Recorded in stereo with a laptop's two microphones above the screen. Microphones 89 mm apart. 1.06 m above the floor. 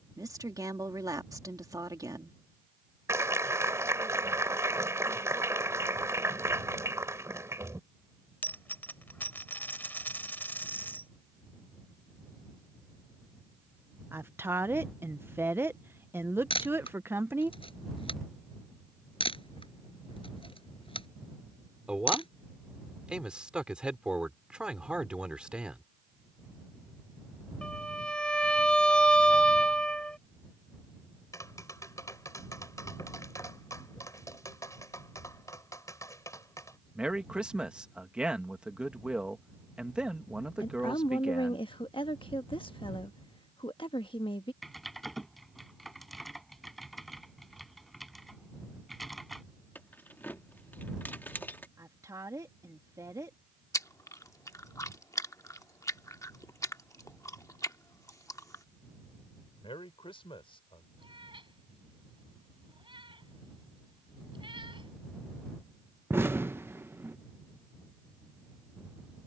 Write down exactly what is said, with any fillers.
Mister Gamble relapsed into thought again. I've taught it and fed it and looked to it for company. A what? Amos stuck his head forward, trying hard to understand. Merry Christmas, again with a good will, and then one of the and girls I'm began. I'm wondering if whoever killed this fellow, whoever he may be. I've taught it and fed it. Merry Christmas.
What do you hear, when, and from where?
0.2 s a woman speaking: 40° right (ahead or behind)
3.1 s a clap: 30° right (ahead or behind)
8.4 s a dropped coin: 20° left (ahead or behind)
14.1 s a woman speaking: 25° right (ahead or behind)
16.5 s a camera shutter: 80° left
21.9 s a man speaking: 10° right (ahead or behind)
27.6 s a violin: 10° left (ahead or behind)
31.3 s tapping: 35° left (ahead or behind)
37.0 s a man speaking: 10° right (ahead or behind)
40.6 s a woman speaking: 70° left (ahead or behind)
44.6 s typing on a keyboard: centre (ahead or behind)
49.8 s keys jangling: 20° left (ahead or behind)
51.8 s a woman speaking: 40° right (ahead or behind)
53.7 s chewing: 35° left (ahead or behind)
59.6 s a man speaking: 80° left
61.0 s a cat meowing: 70° right (ahead or behind)
66.1 s an explosion: 25° right (ahead or behind)